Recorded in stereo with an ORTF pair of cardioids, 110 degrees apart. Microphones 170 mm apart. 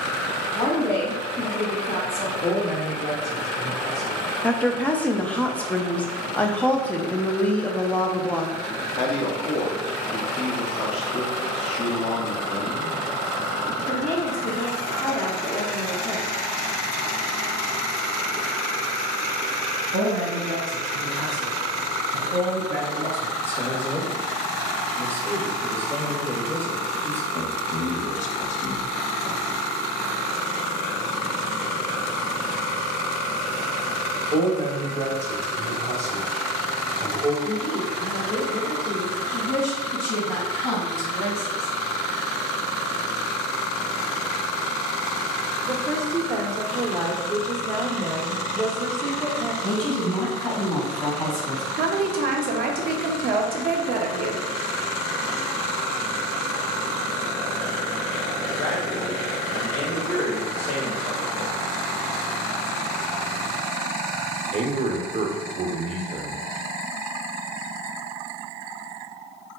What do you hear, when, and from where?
0.6 s a woman speaking: 25° left, 1.5 m
2.4 s a man speaking: 30° left, 1.2 m
4.4 s a woman speaking: 10° left, 0.5 m
9.0 s a man speaking: 35° left, 1.0 m
13.8 s a woman speaking: 10° left, 0.8 m
19.9 s a man speaking: 60° right, 1.1 m
23.4 s a man speaking: 10° left, 1.0 m
27.3 s a man speaking: 50° left, 0.6 m
34.3 s a man speaking: 40° right, 0.9 m
37.4 s a woman speaking: 65° left, 1.2 m
39.3 s a woman speaking: 20° left, 1.5 m
45.7 s a woman speaking: 15° right, 0.8 m
49.6 s a woman speaking: 25° left, 1.5 m
51.8 s a woman speaking: 60° right, 0.7 m
58.6 s a man speaking: 60° left, 1.2 m
64.5 s a man speaking: 40° right, 0.7 m